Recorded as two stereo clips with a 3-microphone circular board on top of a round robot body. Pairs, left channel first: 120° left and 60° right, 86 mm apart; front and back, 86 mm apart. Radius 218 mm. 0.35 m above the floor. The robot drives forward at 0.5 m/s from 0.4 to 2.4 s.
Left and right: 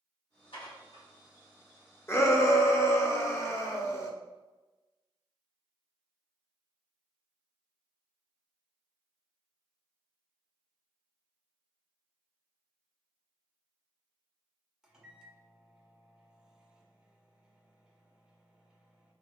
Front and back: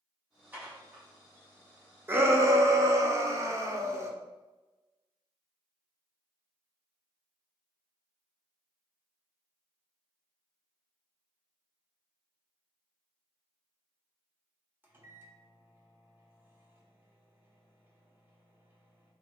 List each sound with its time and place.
0.5 s dishes clattering: 110° left, 1.8 m; by 1.1 s 120° left, 1.9 m
2.1 s a shout: 140° left, 0.9 m; by 4.1 s 150° left, 1.0 m
14.8 s a microwave: 140° right, 1.1 m